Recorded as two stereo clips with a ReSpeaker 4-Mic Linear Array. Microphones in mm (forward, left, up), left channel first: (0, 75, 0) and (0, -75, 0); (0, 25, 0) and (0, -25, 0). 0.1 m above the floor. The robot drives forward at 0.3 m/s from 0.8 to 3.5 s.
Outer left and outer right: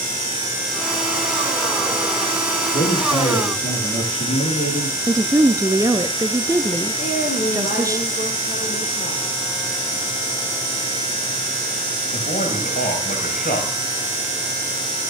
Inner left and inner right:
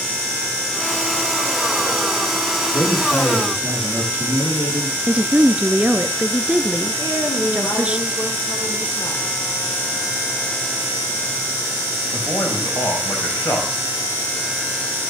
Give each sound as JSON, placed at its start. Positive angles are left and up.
{"t": 2.7, "sound": "a man speaking", "side_deg": 55, "distance_m": 9.5}
{"t": 5.1, "sound": "a woman speaking", "side_deg": -20, "distance_m": 1.3}
{"t": 7.0, "sound": "a woman speaking", "side_deg": 65, "distance_m": 6.0}
{"t": 12.1, "sound": "a man speaking", "side_deg": 80, "distance_m": 7.5}